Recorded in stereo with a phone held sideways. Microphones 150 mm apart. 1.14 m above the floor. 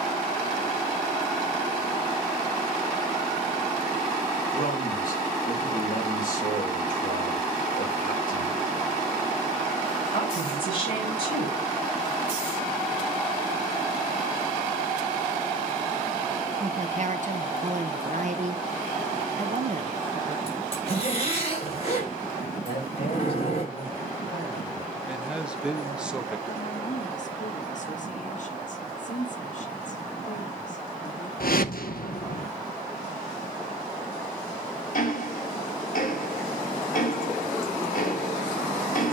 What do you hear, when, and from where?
4.5 s a man speaking: 60° left (ahead or behind), 5.5 m
10.1 s a woman speaking: 40° left (ahead or behind), 5.5 m
16.6 s a woman speaking: 55° right (ahead or behind), 1.2 m
20.5 s a zipper: 40° left (ahead or behind), 4.5 m
22.6 s a man speaking: 40° left (ahead or behind), 6 m
25.1 s a man speaking: 5° right (ahead or behind), 1.0 m
26.5 s a woman speaking: 55° left (ahead or behind), 1.9 m
31.4 s a whoosh: 75° left (ahead or behind), 0.6 m
34.9 s ticking: 65° left (ahead or behind), 3 m